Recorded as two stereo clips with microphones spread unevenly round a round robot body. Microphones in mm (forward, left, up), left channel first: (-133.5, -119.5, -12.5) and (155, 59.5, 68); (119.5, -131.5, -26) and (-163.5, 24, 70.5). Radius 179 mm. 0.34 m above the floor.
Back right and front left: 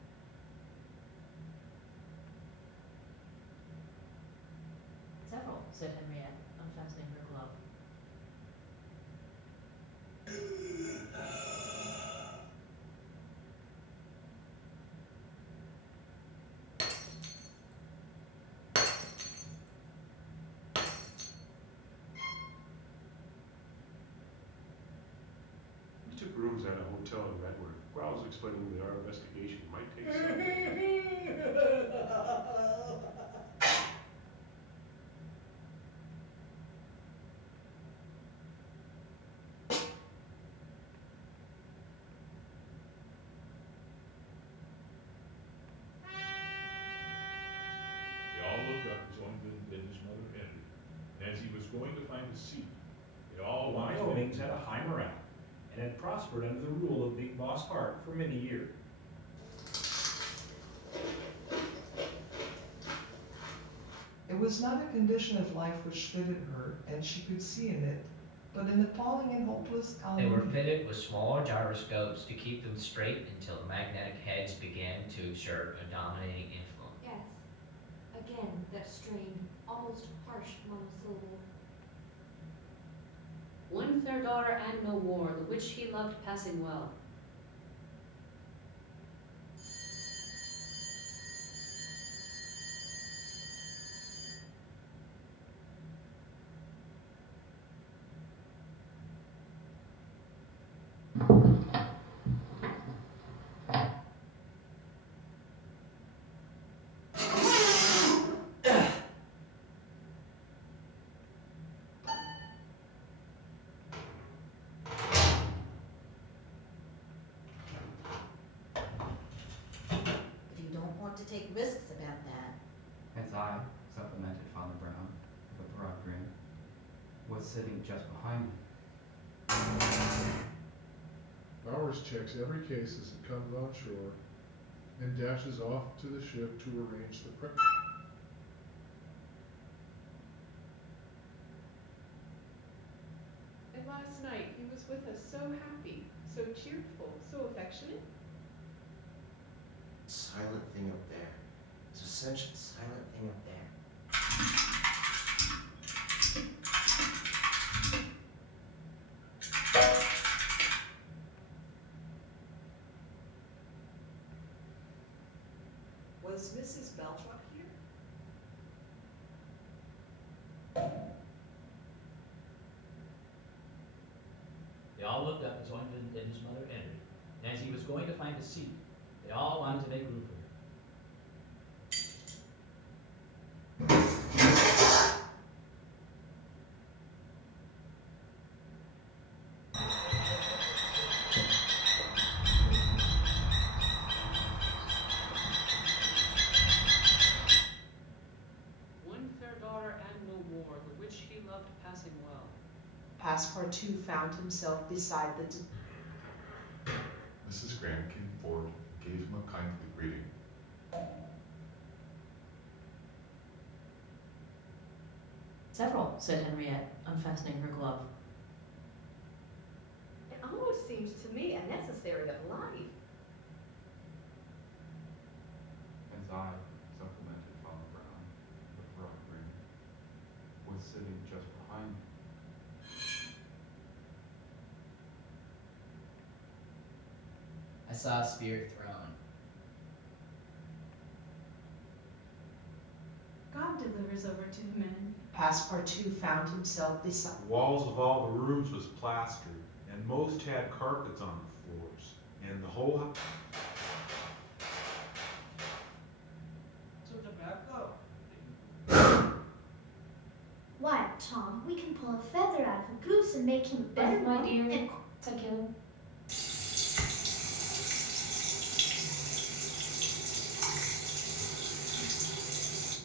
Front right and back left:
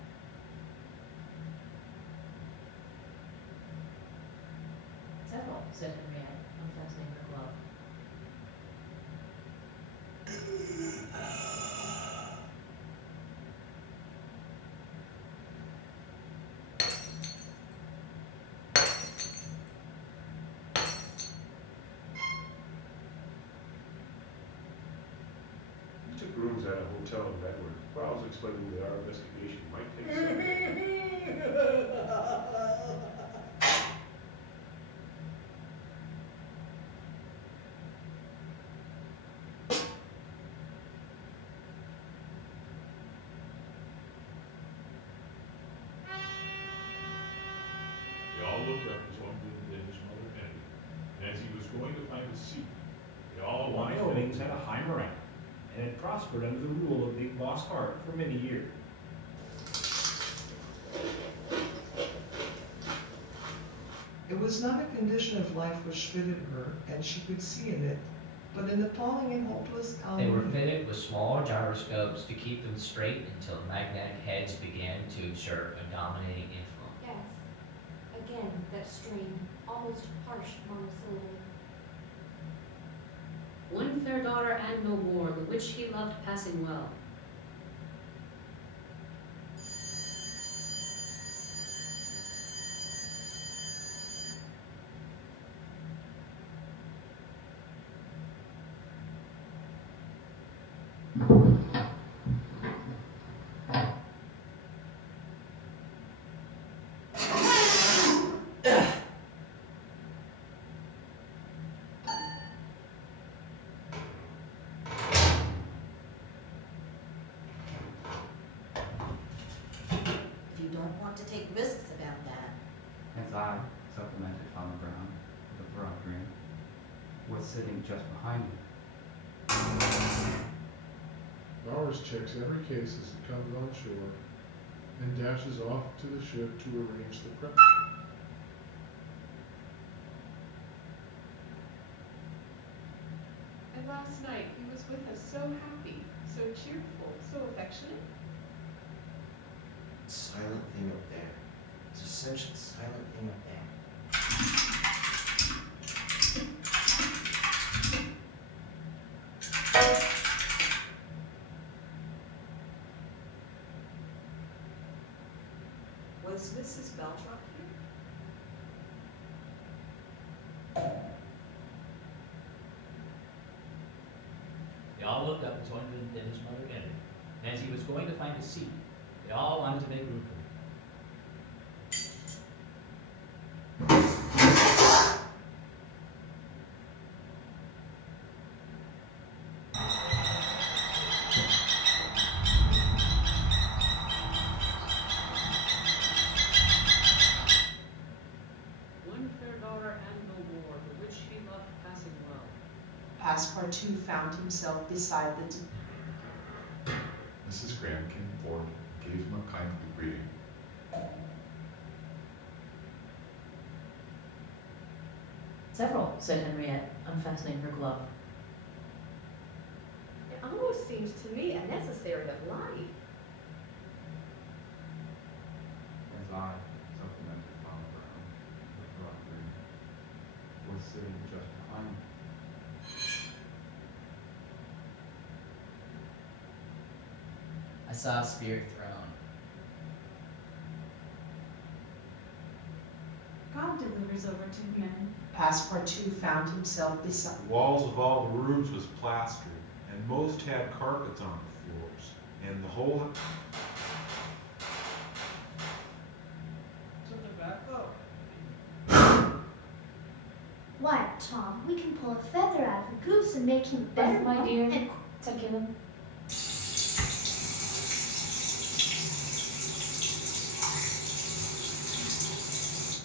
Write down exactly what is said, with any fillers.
Several, said Henriette, unfastening her glove. We took rooms at a hotel in Redwood. Quarles explaining that our investigation might take several They all looked up as Oyvind and his mother entered, and as he was going to find a seat, they all... The Wyomings had a high morale, and had prospered under the rule of Big Boss Hart for many years. It was not a condition of life which fitted her, and she could see in it, but an appalling and hopeless calumny. They were fitted with small gyroscopes to keep them straight until the magnetic heads began to exert a dominating influence. Yes. Again, that strained, almost harsh monosyllable. One fair daughter and no more, the which he loved passing well. You don't want to take risks about that. As I, supplemented Father Brown, with a broad grin, was sitting just behind him. Bowers checks every case as it comes on shore, then dashes off to the ship to arrange the prep. And last night he was with us so happy, so cheerful, so affectionate. Silent thing up there. There's such a silent thing up there. Was Missus Beltran here? They all looked up as Oyvind and his mother entered, and as he was going to find a seat, they all wanted to make room for him. One fair daughter and no more, the which he loved passing well. Passepartout found himself beside the... Missus Grant came forward and gave him a kindly greeting. Several, said Henriette, unfastening her glove. It almost seems to me a necessary of life. As I, supplemented Father Brown, with a broad grin, was sitting just behind him. I saw a spirit throne. God delivers over to men. Passepartout found himself beside... The walls of all the rooms was plastered, and most had carpets on the floors, and the whole... To the backup. Why, Tom, we can pull a feather out of a goose and make him better, my dear, and... said Caleb.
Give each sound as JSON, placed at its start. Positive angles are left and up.
{"t": 5.3, "sound": "a woman speaking", "azimuth_deg": -80, "distance_m": 2.0}
{"t": 10.3, "sound": "breathing", "azimuth_deg": 150, "distance_m": 0.8}
{"t": 16.8, "sound": "breaking glass", "azimuth_deg": -35, "distance_m": 0.7}
{"t": 22.1, "sound": "a violin", "azimuth_deg": -170, "distance_m": 0.6}
{"t": 26.1, "sound": "a man speaking", "azimuth_deg": 15, "distance_m": 0.9}
{"t": 30.0, "sound": "laughter", "azimuth_deg": -30, "distance_m": 1.3}
{"t": 33.6, "sound": "tearing paper", "azimuth_deg": -5, "distance_m": 1.7}
{"t": 39.7, "sound": "a snare drum", "azimuth_deg": -85, "distance_m": 1.1}
{"t": 46.0, "sound": "a trumpet", "azimuth_deg": -65, "distance_m": 1.8}
{"t": 48.3, "sound": "a man speaking", "azimuth_deg": -30, "distance_m": 1.0}
{"t": 53.6, "sound": "a man speaking", "azimuth_deg": -85, "distance_m": 1.5}
{"t": 59.4, "sound": "chewing", "azimuth_deg": -110, "distance_m": 0.5}
{"t": 64.3, "sound": "a woman speaking", "azimuth_deg": -60, "distance_m": 1.8}
{"t": 70.2, "sound": "a man speaking", "azimuth_deg": 60, "distance_m": 2.0}
{"t": 77.0, "sound": "a woman speaking", "azimuth_deg": 120, "distance_m": 1.4}
{"t": 83.7, "sound": "a woman speaking", "azimuth_deg": -55, "distance_m": 1.1}
{"t": 89.6, "sound": "a bell", "azimuth_deg": -85, "distance_m": 1.4}
{"t": 101.2, "sound": "a crack", "azimuth_deg": 20, "distance_m": 0.7}
{"t": 107.1, "sound": "a scream", "azimuth_deg": 75, "distance_m": 1.3}
{"t": 108.6, "sound": "a gasp", "azimuth_deg": 55, "distance_m": 1.4}
{"t": 112.0, "sound": "a piano", "azimuth_deg": -85, "distance_m": 1.8}
{"t": 113.9, "sound": "a rattle", "azimuth_deg": -80, "distance_m": 1.4}
{"t": 118.8, "sound": "a squeak", "azimuth_deg": -85, "distance_m": 1.8}
{"t": 120.5, "sound": "a woman speaking", "azimuth_deg": 180, "distance_m": 0.9}
{"t": 123.1, "sound": "a man speaking", "azimuth_deg": -40, "distance_m": 1.6}
{"t": 129.5, "sound": "a dropped coin", "azimuth_deg": -65, "distance_m": 1.0}
{"t": 131.6, "sound": "a man speaking", "azimuth_deg": -125, "distance_m": 1.2}
{"t": 137.6, "sound": "a flute", "azimuth_deg": 160, "distance_m": 0.5}
{"t": 143.7, "sound": "a woman speaking", "azimuth_deg": 145, "distance_m": 0.9}
{"t": 150.1, "sound": "a man speaking", "azimuth_deg": 5, "distance_m": 1.6}
{"t": 152.5, "sound": "a man speaking", "azimuth_deg": -5, "distance_m": 1.8}
{"t": 154.1, "sound": "typing on a keyboard", "azimuth_deg": -65, "distance_m": 0.9}
{"t": 159.7, "sound": "a piano", "azimuth_deg": 165, "distance_m": 0.7}
{"t": 166.2, "sound": "a woman speaking", "azimuth_deg": -45, "distance_m": 1.2}
{"t": 170.8, "sound": "a pop", "azimuth_deg": -60, "distance_m": 1.4}
{"t": 175.0, "sound": "a man speaking", "azimuth_deg": -150, "distance_m": 0.9}
{"t": 181.9, "sound": "keys jangling", "azimuth_deg": 15, "distance_m": 1.0}
{"t": 183.8, "sound": "crushing", "azimuth_deg": -30, "distance_m": 1.7}
{"t": 189.7, "sound": "a bird", "azimuth_deg": 135, "distance_m": 0.9}
{"t": 199.0, "sound": "a woman speaking", "azimuth_deg": -80, "distance_m": 0.9}
{"t": 203.2, "sound": "a woman speaking", "azimuth_deg": 145, "distance_m": 1.0}
{"t": 205.7, "sound": "a cupboard door", "azimuth_deg": -105, "distance_m": 1.1}
{"t": 207.4, "sound": "a man speaking", "azimuth_deg": 100, "distance_m": 1.6}
{"t": 210.9, "sound": "a pop", "azimuth_deg": 40, "distance_m": 1.0}
{"t": 215.7, "sound": "a woman speaking", "azimuth_deg": 30, "distance_m": 1.0}
{"t": 220.3, "sound": "a woman speaking", "azimuth_deg": -100, "distance_m": 1.0}
{"t": 226.1, "sound": "a man speaking", "azimuth_deg": 20, "distance_m": 1.4}
{"t": 232.8, "sound": "cutlery clinking", "azimuth_deg": -70, "distance_m": 1.8}
{"t": 237.9, "sound": "a man speaking", "azimuth_deg": -85, "distance_m": 1.6}
{"t": 243.5, "sound": "a woman speaking", "azimuth_deg": -40, "distance_m": 1.3}
{"t": 245.3, "sound": "a woman speaking", "azimuth_deg": -50, "distance_m": 2.0}
{"t": 247.4, "sound": "a man speaking", "azimuth_deg": -165, "distance_m": 0.9}
{"t": 253.1, "sound": "a gunshot", "azimuth_deg": 100, "distance_m": 1.4}
{"t": 257.1, "sound": "a man speaking", "azimuth_deg": -90, "distance_m": 2.0}
{"t": 258.9, "sound": "breathing", "azimuth_deg": 100, "distance_m": 1.0}
{"t": 260.8, "sound": "a woman speaking", "azimuth_deg": -40, "distance_m": 1.3}
{"t": 264.0, "sound": "a woman speaking", "azimuth_deg": 55, "distance_m": 1.7}
{"t": 266.3, "sound": "a running tap", "azimuth_deg": 15, "distance_m": 1.3}